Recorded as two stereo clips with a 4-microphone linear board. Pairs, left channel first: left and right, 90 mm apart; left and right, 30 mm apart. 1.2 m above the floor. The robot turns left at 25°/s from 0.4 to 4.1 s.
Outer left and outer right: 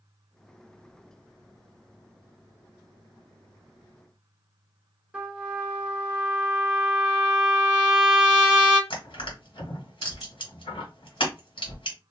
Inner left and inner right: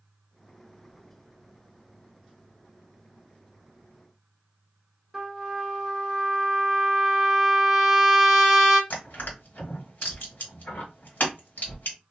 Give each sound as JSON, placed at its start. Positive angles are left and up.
{"t": 5.1, "sound": "a trumpet", "side_deg": -10, "distance_m": 1.0}
{"t": 8.9, "sound": "crushing", "side_deg": 70, "distance_m": 1.5}